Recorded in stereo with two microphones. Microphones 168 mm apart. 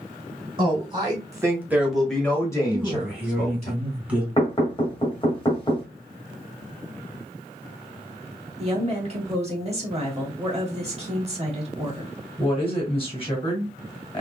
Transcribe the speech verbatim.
Oh, I think there will be no danger. You are hearing Bill. The young men composing this arrival were of this keen-sighted order. What is it, Mister Shepard?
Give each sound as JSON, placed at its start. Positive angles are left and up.
{"t": 0.6, "sound": "a man speaking", "side_deg": -30, "distance_m": 2.0}
{"t": 2.7, "sound": "a man speaking", "side_deg": -10, "distance_m": 1.5}
{"t": 4.4, "sound": "knocking", "side_deg": 30, "distance_m": 1.3}
{"t": 8.6, "sound": "a woman speaking", "side_deg": -40, "distance_m": 1.8}
{"t": 12.4, "sound": "a woman speaking", "side_deg": 35, "distance_m": 2.0}